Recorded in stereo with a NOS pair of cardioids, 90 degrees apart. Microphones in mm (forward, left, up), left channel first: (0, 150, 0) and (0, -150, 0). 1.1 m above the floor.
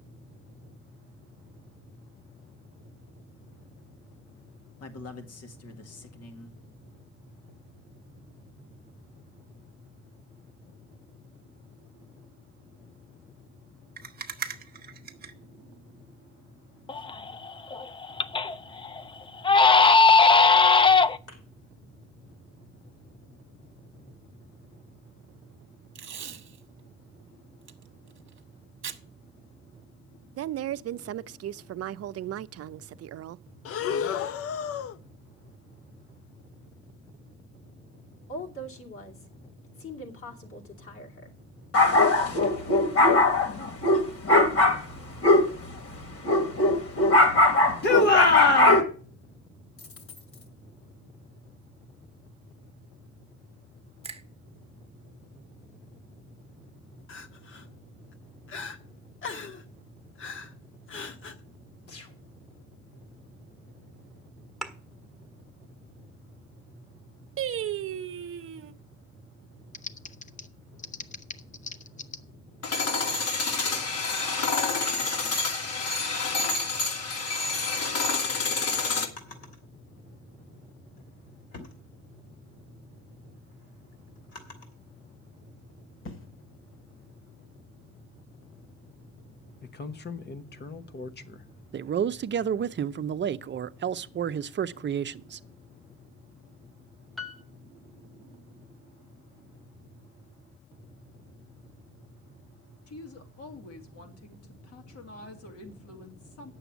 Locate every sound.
4.8 s a man speaking: 65° left, 2 m
14.0 s a rattle: 35° right, 1.2 m
16.9 s a baby crying: 20° left, 0.5 m
21.3 s a thud: 65° left, 5 m
25.9 s tape being pulled: 45° right, 1.2 m
30.4 s a woman speaking: 60° right, 0.5 m
33.6 s breathing: 55° left, 0.6 m
38.3 s a woman speaking: 50° left, 2.5 m
41.7 s a dog barking: 55° left, 2.5 m
47.8 s a shout: 40° left, 1.2 m
49.8 s a dropped coin: 55° left, 2 m
54.0 s a finger snap: 20° right, 1.3 m
57.1 s crying: 45° left, 1.3 m
61.9 s a gunshot: 55° left, 2 m
64.6 s a thud: straight ahead, 1.5 m
67.4 s singing: 50° right, 0.8 m
69.7 s typing on a keyboard: 25° left, 0.7 m
72.6 s hammering: 60° left, 2.5 m
79.2 s a drawer: 55° left, 3 m
86.0 s an explosion: 50° left, 1.9 m
89.6 s a man speaking: 35° left, 1.1 m
91.7 s a man speaking: 40° right, 0.6 m
97.2 s a piano: straight ahead, 0.8 m
102.9 s a woman speaking: 60° left, 2.5 m